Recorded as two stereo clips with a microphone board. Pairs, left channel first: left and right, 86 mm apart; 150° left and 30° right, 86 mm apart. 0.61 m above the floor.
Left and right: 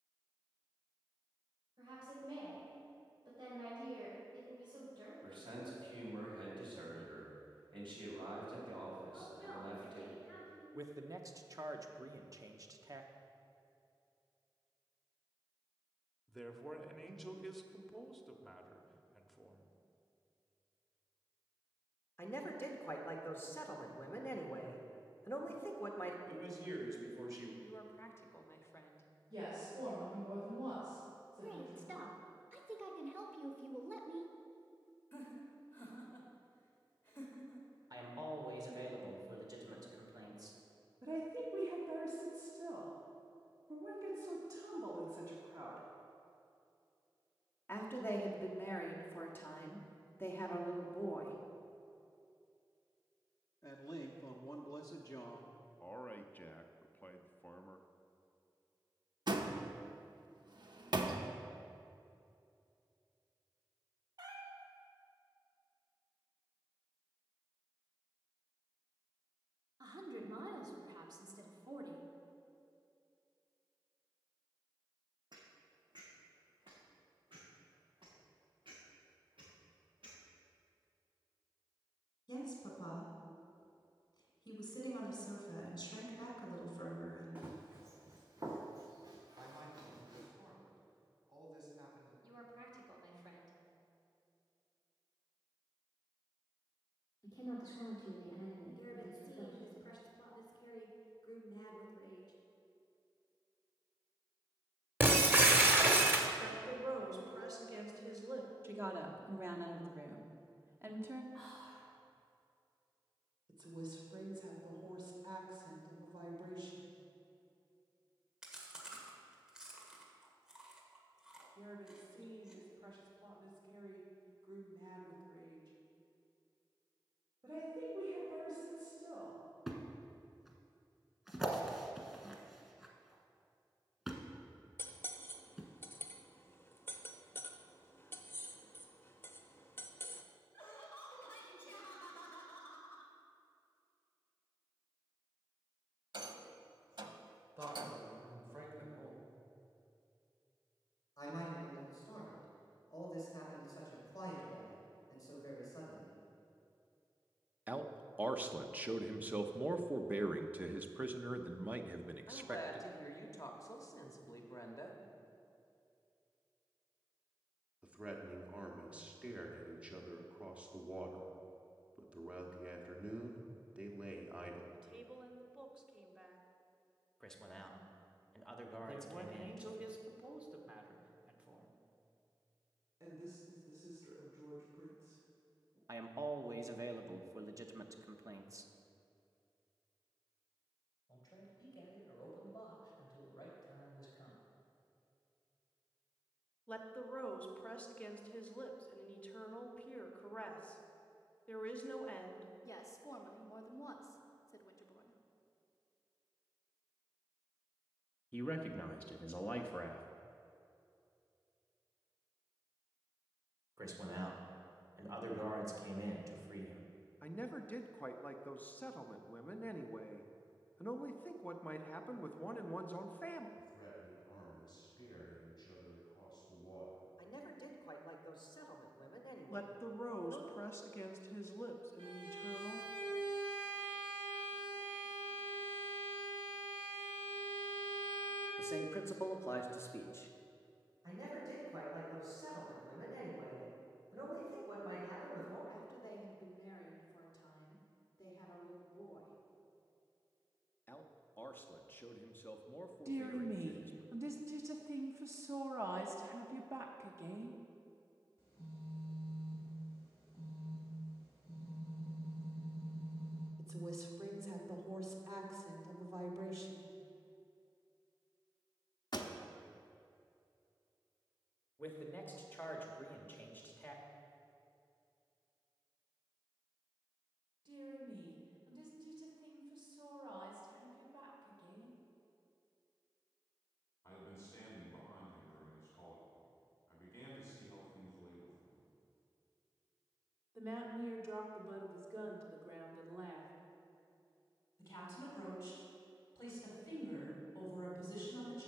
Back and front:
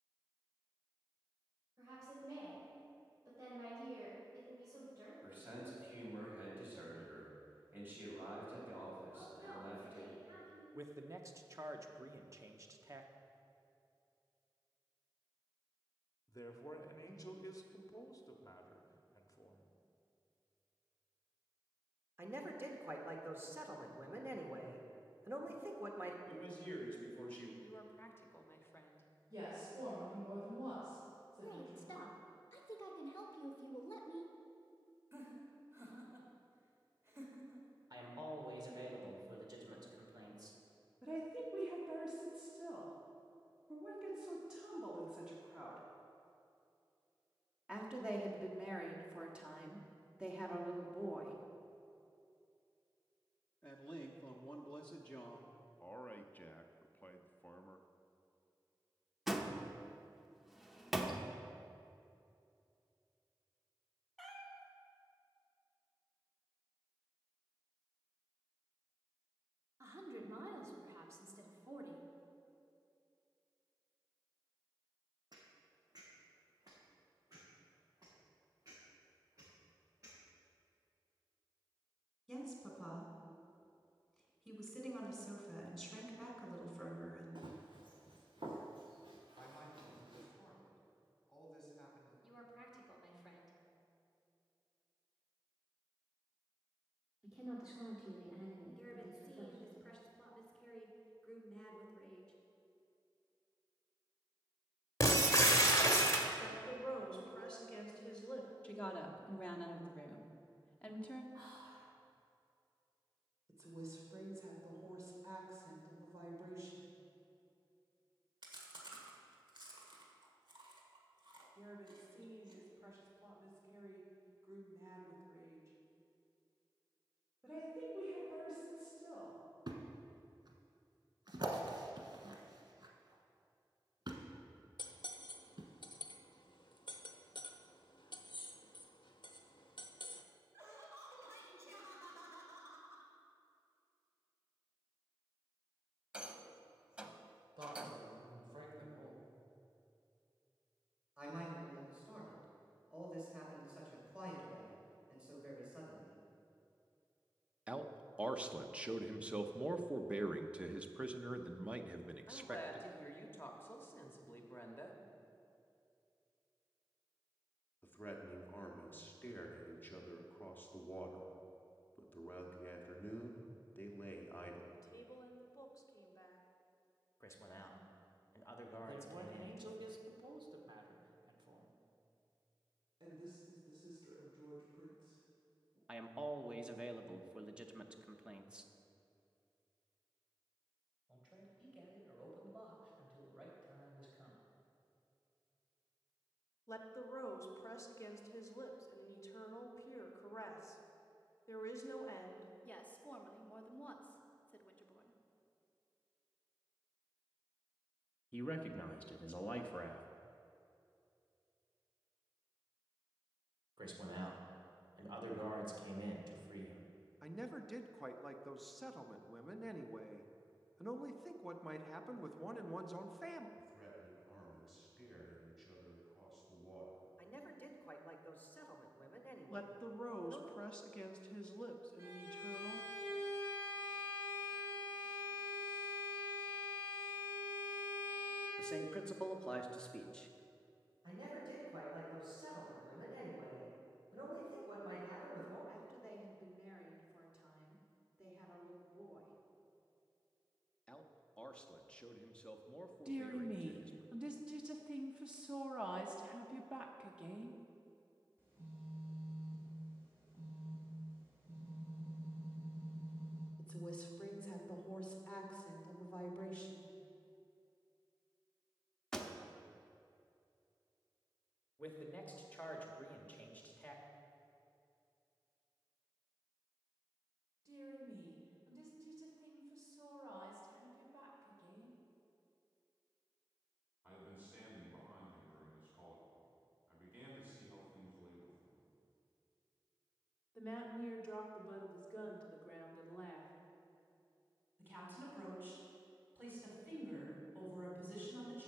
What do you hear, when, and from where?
1.8 s a woman speaking: 75° right, 3 m
5.2 s a man speaking: 95° right, 3.5 m
9.1 s a woman speaking: straight ahead, 4 m
10.7 s a man speaking: 65° right, 0.7 m
16.3 s a man speaking: 175° left, 1.0 m
22.2 s a man speaking: 30° left, 1.3 m
26.3 s a man speaking: 135° right, 2.5 m
27.6 s a woman speaking: 115° left, 0.9 m
29.3 s a woman speaking: 65° right, 2.5 m
31.4 s a woman speaking: 155° right, 1.2 m
35.1 s laughter: 30° left, 2.5 m
37.9 s a man speaking: 60° right, 2 m
41.0 s a woman speaking: 110° right, 1.4 m
47.7 s a woman speaking: 45° left, 1.4 m
53.6 s a man speaking: 95° left, 0.7 m
55.8 s a man speaking: 120° left, 0.6 m
59.3 s a door slam: 115° right, 0.7 m
64.2 s a cat meowing: 120° right, 1.0 m
69.8 s a woman speaking: 75° right, 1.4 m
75.3 s footsteps: 60° right, 2.5 m; by 80.2 s 80° right, 5.5 m
82.3 s a woman speaking: 60° left, 2.5 m
87.3 s running footsteps: 20° right, 1.4 m; by 90.3 s 55° right, 4 m
89.3 s a man speaking: 125° right, 3 m
92.2 s a woman speaking: 115° right, 2 m
97.2 s a woman speaking: 55° left, 1.6 m
98.8 s a woman speaking: 65° left, 2.5 m
105.0 s breaking glass: 160° right, 1.1 m
106.4 s a woman speaking: 130° right, 2.5 m
108.6 s a woman speaking: 140° right, 1.2 m
111.3 s whispering: 5° left, 2.5 m
113.5 s a woman speaking: 80° right, 2.5 m
118.4 s chewing: 10° right, 1.6 m
121.5 s a woman speaking: 80° right, 2.5 m
127.4 s a woman speaking: 110° right, 2 m
129.7 s a thud: 5° right, 1.2 m
134.8 s cutlery clinking: 150° left, 0.7 m
140.5 s laughter: 25° left, 2.5 m
146.1 s a rattle: 105° right, 0.7 m
147.6 s a man speaking: 30° right, 2.5 m
151.2 s a man speaking: 45° left, 2.5 m
157.7 s a man speaking: 75° right, 0.5 m
162.3 s a woman speaking: 100° left, 1.0 m
167.8 s a man speaking: 160° right, 1.1 m
174.7 s a woman speaking: 170° right, 1.2 m
177.2 s a man speaking: 170° left, 1.0 m
178.8 s a man speaking: 15° right, 1.3 m
183.0 s a woman speaking: 40° right, 1.6 m
185.9 s a man speaking: 100° right, 0.7 m
191.1 s a man speaking: 45° left, 3.5 m
196.7 s a woman speaking: 150° left, 0.9 m
202.7 s a woman speaking: 90° left, 0.9 m
208.3 s a man speaking: 125° left, 0.5 m
213.8 s a man speaking: 45° right, 1.6 m
217.2 s a man speaking: 65° left, 0.5 m
223.6 s a man speaking: 60° left, 2 m
227.2 s a man speaking: 85° left, 1.1 m
229.5 s a woman speaking: 90° left, 0.7 m
232.0 s a violin: 85° right, 3 m
238.6 s a man speaking: 80° left, 0.9 m
241.0 s a man speaking: 50° right, 3.5 m
245.7 s a woman speaking: 45° left, 1.5 m
250.9 s a man speaking: 95° left, 0.7 m
253.1 s a woman speaking: 100° right, 0.7 m
258.4 s a phone buzzing: 30° left, 4 m
263.6 s a woman speaking: 135° right, 1.8 m
269.1 s a pop: 70° left, 0.7 m
271.8 s a man speaking: 110° left, 1.2 m
277.6 s a woman speaking: 75° right, 2 m
284.0 s a man speaking: 35° left, 2 m
290.6 s a woman speaking: 140° right, 1.8 m
294.8 s a woman speaking: 35° left, 3.5 m